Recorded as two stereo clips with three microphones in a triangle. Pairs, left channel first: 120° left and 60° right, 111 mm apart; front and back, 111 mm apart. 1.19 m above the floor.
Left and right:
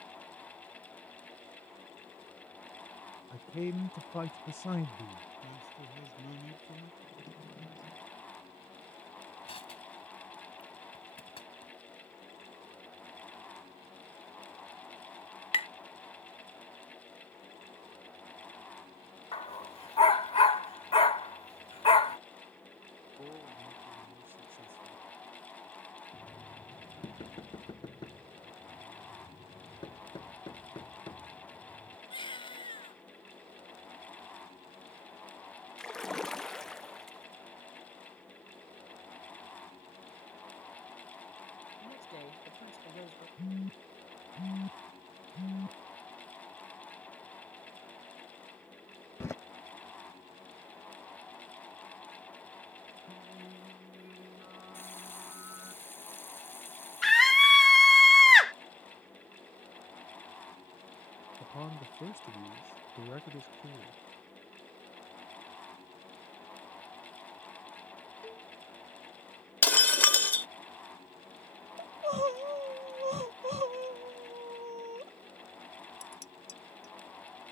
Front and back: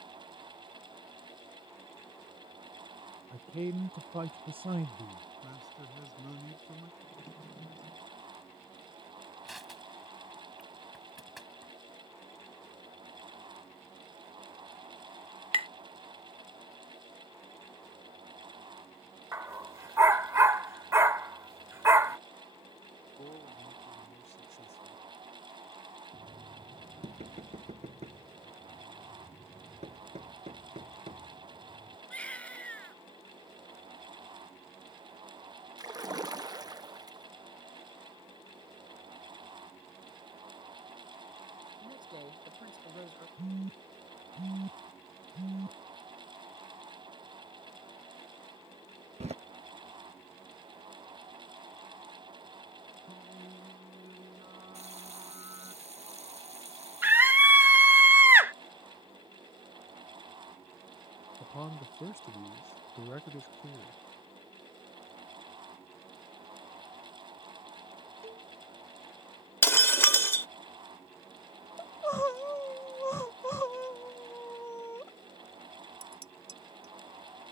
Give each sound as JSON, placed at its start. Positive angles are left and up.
{"t": 3.3, "sound": "a man speaking", "azimuth_deg": -175}
{"t": 5.4, "sound": "a man speaking", "azimuth_deg": 125}
{"t": 7.0, "sound": "a drawer", "azimuth_deg": 60}
{"t": 9.4, "sound": "crushing", "azimuth_deg": 90}
{"t": 15.5, "sound": "tapping", "azimuth_deg": 150}
{"t": 19.3, "sound": "a dog barking", "azimuth_deg": 120}
{"t": 23.1, "sound": "a man speaking", "azimuth_deg": 10}
{"t": 26.1, "sound": "knocking", "azimuth_deg": 165}
{"t": 32.1, "sound": "a baby crying", "azimuth_deg": 80}
{"t": 35.8, "sound": "a splash", "azimuth_deg": -155}
{"t": 41.8, "sound": "a man speaking", "azimuth_deg": 135}
{"t": 43.4, "sound": "a phone buzzing", "azimuth_deg": 165}
{"t": 49.2, "sound": "a door slam", "azimuth_deg": -175}
{"t": 53.1, "sound": "singing", "azimuth_deg": -130}
{"t": 54.7, "sound": "a running tap", "azimuth_deg": -170}
{"t": 57.0, "sound": "a scream", "azimuth_deg": -155}
{"t": 61.4, "sound": "a man speaking", "azimuth_deg": 60}
{"t": 68.2, "sound": "a cowbell", "azimuth_deg": -165}
{"t": 69.6, "sound": "breaking glass", "azimuth_deg": 60}
{"t": 71.8, "sound": "crying", "azimuth_deg": -65}
{"t": 76.0, "sound": "dishes clattering", "azimuth_deg": 145}